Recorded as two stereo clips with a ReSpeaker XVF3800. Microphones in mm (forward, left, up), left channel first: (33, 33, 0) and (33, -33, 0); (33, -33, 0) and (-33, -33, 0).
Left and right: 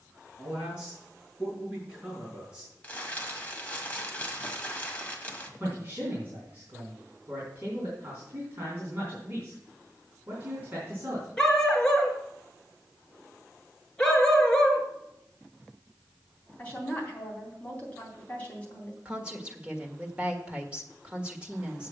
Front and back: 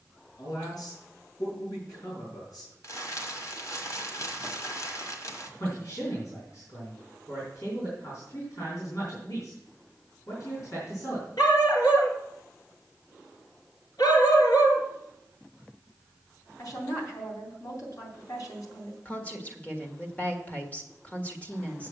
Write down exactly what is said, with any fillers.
Alas, what will become of us? Twenty shillings, I exclaimed, for a table that costs three times as much at least. What do you expect to sell it? I shall not, however, multiply professions on the concerts were given with bagpipes, concertinas,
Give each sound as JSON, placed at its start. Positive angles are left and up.
{"t": 0.4, "sound": "a man speaking", "azimuth_deg": -15, "distance_m": 6.5}
{"t": 2.8, "sound": "crumpling", "azimuth_deg": 25, "distance_m": 1.5}
{"t": 5.6, "sound": "a man speaking", "azimuth_deg": -30, "distance_m": 4.0}
{"t": 11.4, "sound": "a dog barking", "azimuth_deg": 10, "distance_m": 1.9}
{"t": 16.6, "sound": "a woman speaking", "azimuth_deg": 25, "distance_m": 3.5}
{"t": 19.1, "sound": "a woman speaking", "azimuth_deg": -35, "distance_m": 1.5}